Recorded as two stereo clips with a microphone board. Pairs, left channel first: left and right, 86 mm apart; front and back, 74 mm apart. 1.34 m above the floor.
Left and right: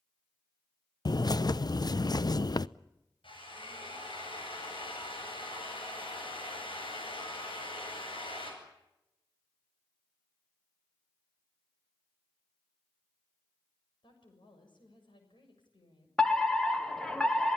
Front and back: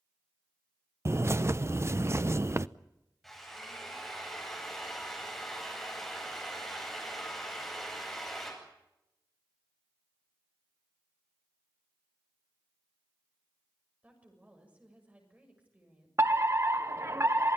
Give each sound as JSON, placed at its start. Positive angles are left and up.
{"t": 1.1, "sound": "a bird", "azimuth_deg": 130, "distance_m": 0.6}
{"t": 3.2, "sound": "a drill", "azimuth_deg": 90, "distance_m": 8.5}
{"t": 14.0, "sound": "a woman speaking", "azimuth_deg": 110, "distance_m": 7.0}
{"t": 16.2, "sound": "a fire alarm", "azimuth_deg": 165, "distance_m": 1.6}